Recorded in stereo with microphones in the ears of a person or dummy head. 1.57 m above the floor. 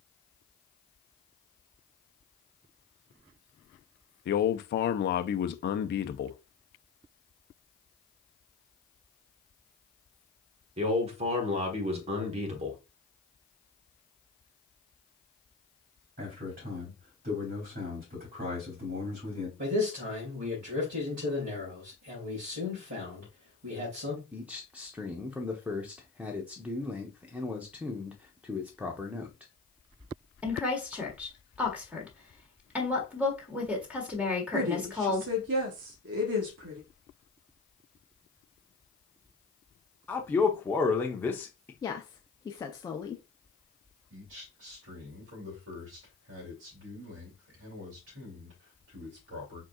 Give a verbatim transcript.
The old farm lobby was unbeatable. The old farm lobby was unbeatable. After a time, there were no sounds but the cries of the mourners within. By this time, we had drifted into the Narrows, and we soon found we had some... Each string from the first had its due length and was tuned to its proper note. In Christ Church, Oxford, and what the book with its customary curtness pretty. called... She said, yes, it is pretty. Stop your quarreling this... Yes, he said slowly. Each string from the first had its due length and was tuned to its proper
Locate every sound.
4.2 s a man speaking: 50° left (ahead or behind), 0.5 m
10.8 s a man speaking: 35° right (ahead or behind), 1.2 m
16.2 s a man speaking: 45° right (ahead or behind), 3 m
19.6 s a man speaking: 60° right (ahead or behind), 2.5 m
24.3 s a man speaking: 5° right (ahead or behind), 0.8 m
30.4 s a woman speaking: 10° right (ahead or behind), 1.5 m
34.5 s a woman speaking: 65° right (ahead or behind), 1.2 m
40.1 s a man speaking: 5° left (ahead or behind), 0.8 m
41.8 s a woman speaking: 20° left (ahead or behind), 0.5 m
44.1 s a man speaking: 65° right (ahead or behind), 3 m